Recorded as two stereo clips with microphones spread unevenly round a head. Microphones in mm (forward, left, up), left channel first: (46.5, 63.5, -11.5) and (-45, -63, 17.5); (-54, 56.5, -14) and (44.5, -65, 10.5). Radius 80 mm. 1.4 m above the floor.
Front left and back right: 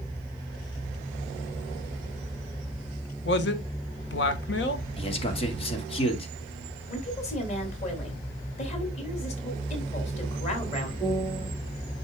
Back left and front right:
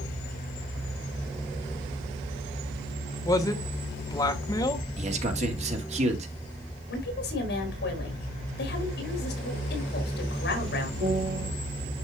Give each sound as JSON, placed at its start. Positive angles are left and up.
{"t": 3.2, "sound": "a man speaking", "azimuth_deg": 60, "distance_m": 1.6}
{"t": 5.0, "sound": "a man speaking", "azimuth_deg": -5, "distance_m": 2.0}
{"t": 6.9, "sound": "a woman speaking", "azimuth_deg": 105, "distance_m": 3.5}
{"t": 11.0, "sound": "a piano", "azimuth_deg": -10, "distance_m": 2.5}